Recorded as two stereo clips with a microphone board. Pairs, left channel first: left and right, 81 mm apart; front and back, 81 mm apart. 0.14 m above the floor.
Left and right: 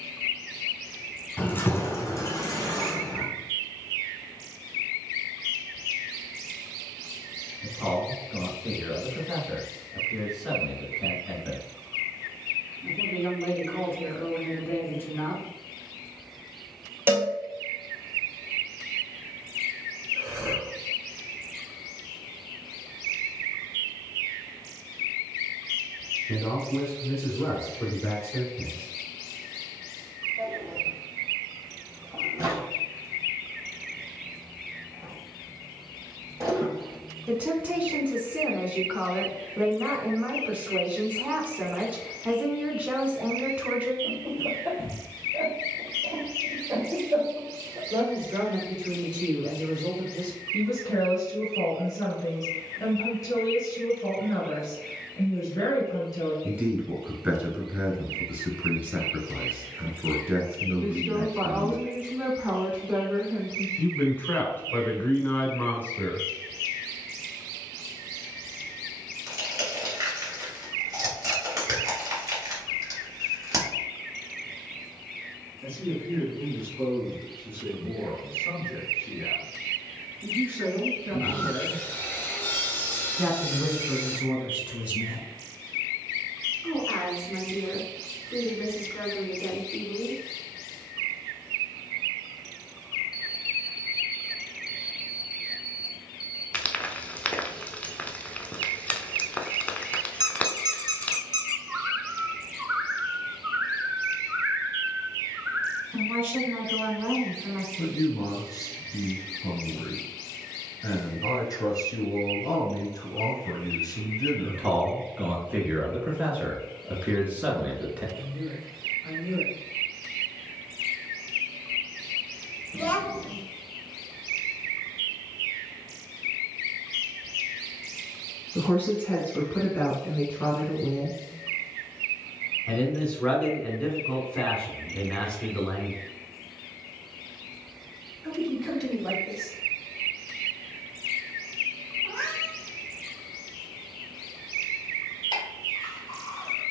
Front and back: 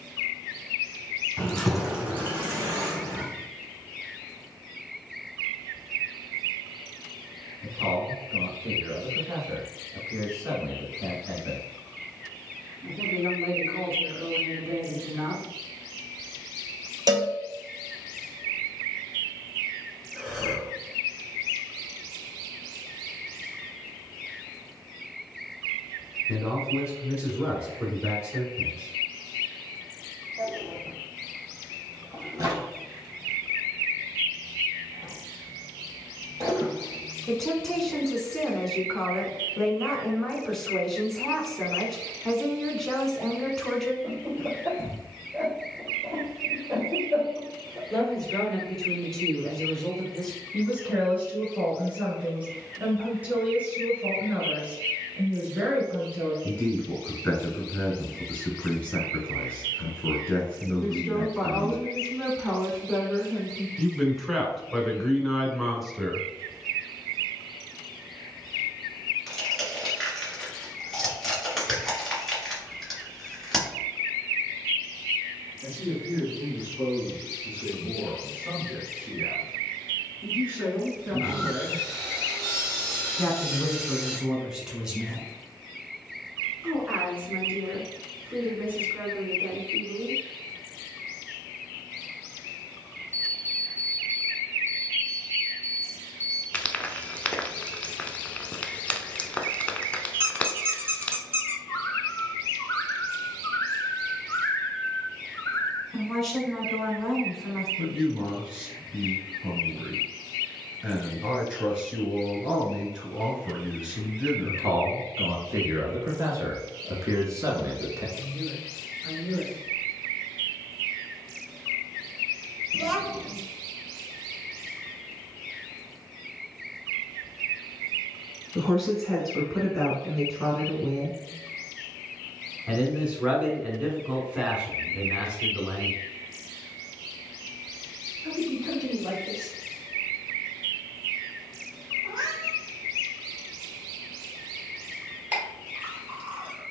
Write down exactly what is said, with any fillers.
A tall, gaunt figure of a professor appeared suddenly at the tent entrance. I think a young lady called here early in the day, did she not? And off whisked Missus Rusk for the back staircase. The temptation to sin, as you call it, lay not in my persuasions half so much as in your jealous anger toward your... Love has grown up between the two as a result of this. He was careless to a fault in some things, and punctilious to a fault in others. And he was very punctilious. Indeed, what could better prepare them for the supreme sacrifice, and for a death nobly met by all means in their power to divert him from... You've been trapped by the green-eyed monster. As he appeared indisposed to say more on the subject, she asked, "Did you sail, Captain Gregg?" Captain whispered his orders to his men. "Oh, Alice, my dear," pleaded Missus Gregory again feebly. And why shouldn't I go on land for my food? But you must be hungry. And I trust you will allow me to offer you some dinner. The tall, gaunt figure of the professor appeared suddenly at the tent. I knew it. I knew it. The horses' heads were put about, and they trotted away. And in this rugged and difficult fashion, they mastered the language. How could you come to me like this?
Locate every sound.
1.4 s keys jangling: 40° left, 1.0 m; by 3.2 s 135° left, 2.5 m
7.6 s a man speaking: 175° right, 1.9 m
12.8 s a woman speaking: 140° left, 1.6 m
17.1 s a cowbell: 150° right, 1.3 m
20.1 s breathing: 105° right, 2 m
26.3 s a man speaking: 120° left, 1.4 m
30.4 s a drawer: 135° right, 2 m
37.3 s a woman speaking: 80° right, 1.1 m
44.0 s laughter: 125° right, 2.5 m
47.9 s a woman speaking: 85° right, 2 m
50.5 s a woman speaking: 115° left, 2 m
56.4 s a man speaking: 60° right, 1.6 m
60.8 s a woman speaking: 100° right, 1.3 m
63.8 s a man speaking: 90° left, 1.1 m
69.3 s crushing: 90° right, 1.9 m
75.6 s a man speaking: 130° right, 2 m
81.1 s sawing: 100° left, 1.5 m
83.2 s a man speaking: 115° right, 1.7 m
86.6 s a woman speaking: 125° left, 1.4 m
93.1 s an alarm clock: 125° left, 1.7 m
96.5 s frying: 45° left, 0.5 m
100.2 s a squeak: 120° right, 0.6 m
101.7 s a bird: 30° right, 0.6 m
105.9 s a woman speaking: 85° right, 1.8 m
107.8 s a man speaking: 100° left, 1.6 m
114.5 s a man speaking: 150° right, 1.5 m
118.2 s a man speaking: 85° right, 1.9 m
122.7 s a child speaking: 95° left, 0.7 m
128.6 s a woman speaking: 90° left, 1.3 m
132.7 s a man speaking: 140° left, 1.2 m
138.2 s a man speaking: 175° left, 2 m
142.0 s a cat meowing: 160° left, 1.8 m
145.3 s a clink: 110° left, 2 m